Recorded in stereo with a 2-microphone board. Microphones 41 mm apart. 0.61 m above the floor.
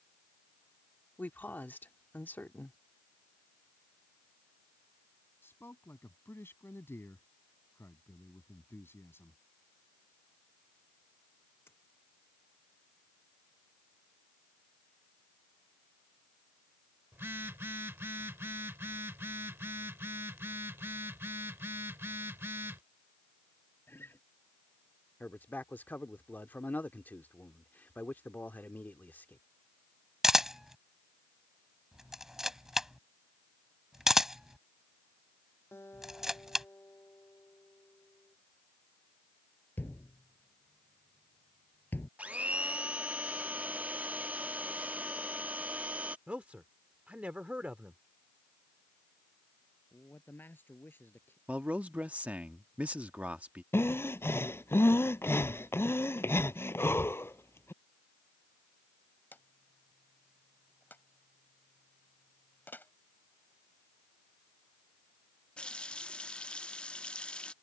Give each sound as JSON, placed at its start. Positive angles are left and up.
{"t": 1.2, "sound": "a woman speaking", "side_deg": 55}
{"t": 5.4, "sound": "a man speaking", "side_deg": 75}
{"t": 11.7, "sound": "a splash", "side_deg": 85}
{"t": 17.1, "sound": "a phone buzzing", "side_deg": -80}
{"t": 23.9, "sound": "a guitar", "side_deg": 65}
{"t": 25.2, "sound": "a man speaking", "side_deg": 50}
{"t": 30.2, "sound": "a camera shutter", "side_deg": -15}
{"t": 35.7, "sound": "a guitar", "side_deg": 80}
{"t": 39.8, "sound": "a thud", "side_deg": 45}
{"t": 42.2, "sound": "a blender", "side_deg": -35}
{"t": 46.3, "sound": "a man speaking", "side_deg": -35}
{"t": 49.9, "sound": "a man speaking", "side_deg": 60}
{"t": 51.5, "sound": "a man speaking", "side_deg": -35}
{"t": 53.7, "sound": "breathing", "side_deg": 80}
{"t": 59.3, "sound": "a drawer", "side_deg": 55}
{"t": 65.6, "sound": "a running tap", "side_deg": 30}